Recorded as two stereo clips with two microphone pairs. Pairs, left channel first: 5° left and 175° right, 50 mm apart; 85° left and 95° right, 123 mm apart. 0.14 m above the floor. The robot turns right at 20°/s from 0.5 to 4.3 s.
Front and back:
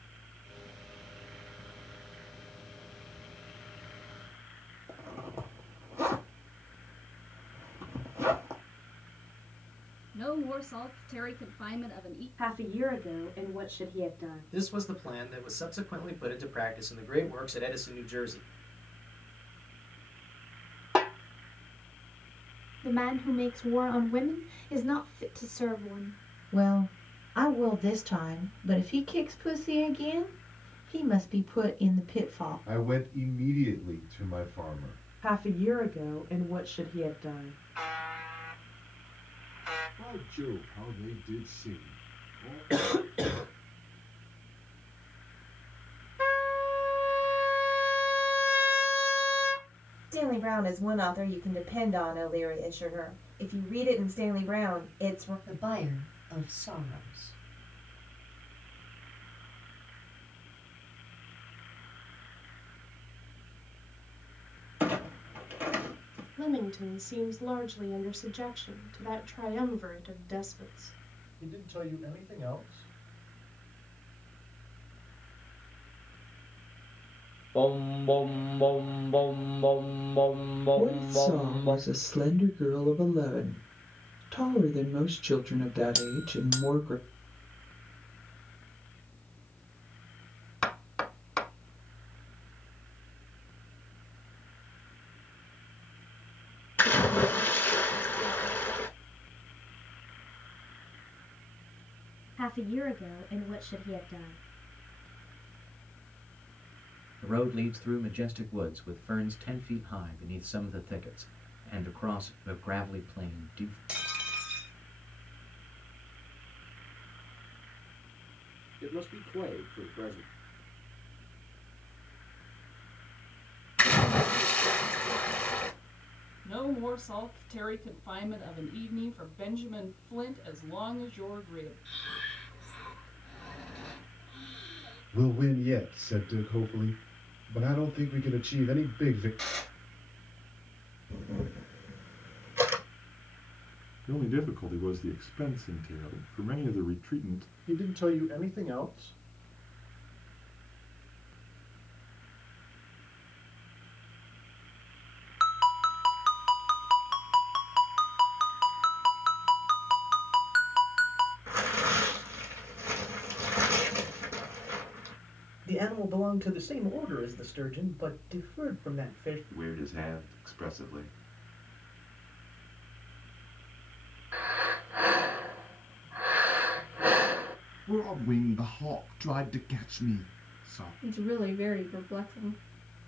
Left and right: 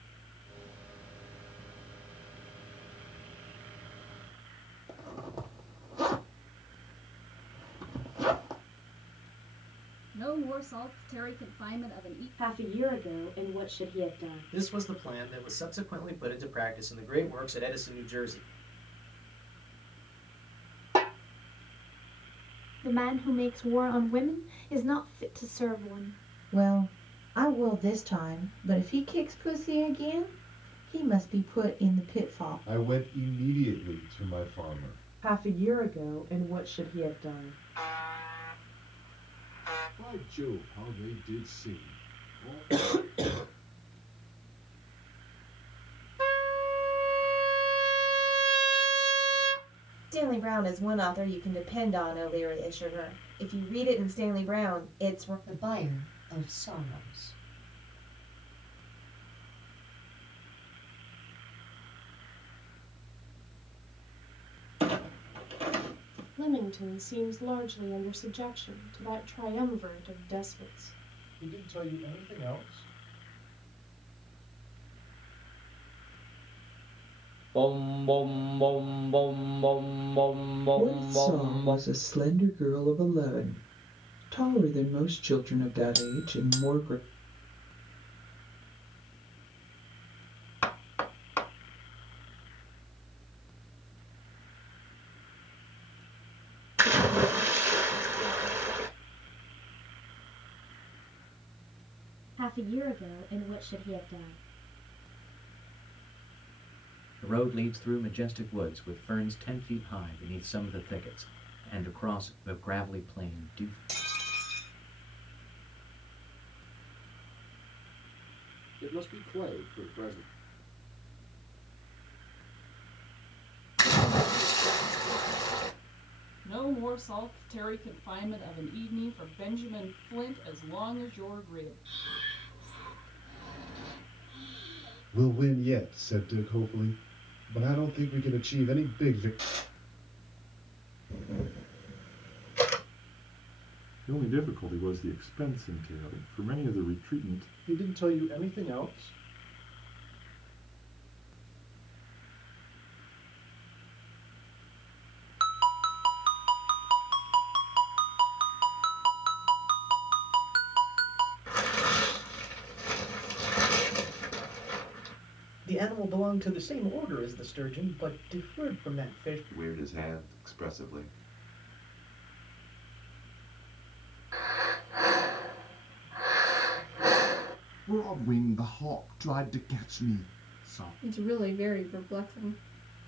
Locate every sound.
4.9 s a zipper: 150° right, 1.3 m
10.1 s a woman speaking: 60° right, 1.8 m
12.4 s a woman speaking: 125° right, 2 m
14.5 s a man speaking: 100° right, 1.7 m
20.9 s a snare drum: 100° right, 1.5 m
22.8 s a woman speaking: 30° left, 1.1 m
26.5 s a woman speaking: 95° right, 1.5 m
32.7 s a man speaking: 110° right, 2.5 m
35.2 s a woman speaking: 105° right, 1.4 m
37.8 s a buzzer: 125° left, 1.0 m
40.0 s a man speaking: 140° right, 2.5 m
42.7 s a cough: 105° right, 2.5 m
46.2 s a trumpet: 125° right, 2.5 m
50.1 s a woman speaking: 150° right, 2 m
55.5 s a woman speaking: 130° right, 2.5 m
64.8 s a clunk: 125° right, 1.0 m
66.4 s a woman speaking: 85° right, 1.8 m
71.4 s a man speaking: 130° right, 2.5 m
77.5 s singing: 50° right, 0.6 m
80.8 s a woman speaking: 90° right, 1.4 m
86.0 s a bell: 110° right, 2.0 m
90.6 s knocking: 55° left, 0.8 m
96.8 s a splash: 25° right, 0.5 m
102.4 s a woman speaking: 80° right, 2.5 m
107.2 s a man speaking: 155° left, 1.3 m
113.9 s dishes clattering: 110° right, 1.7 m
118.8 s a man speaking: 135° right, 1.8 m
123.8 s a splash: 50° left, 1.0 m
126.5 s a woman speaking: 55° left, 1.4 m
131.8 s breathing: 80° right, 1.7 m
135.1 s a man speaking: 125° right, 2.5 m
139.4 s dishes clattering: 80° right, 1.5 m
141.1 s a camera shutter: 160° left, 1.7 m
144.1 s a man speaking: 35° right, 1.4 m
147.7 s a man speaking: 115° right, 1.6 m
155.4 s a ringtone: 90° right, 0.6 m
161.5 s tearing paper: 160° left, 1.6 m
165.7 s a man speaking: 170° right, 1.8 m
169.5 s a man speaking: 130° right, 1.8 m
174.3 s breathing: 145° right, 0.5 m
177.9 s a man speaking: 50° left, 1.3 m
181.0 s a woman speaking: 150° right, 2 m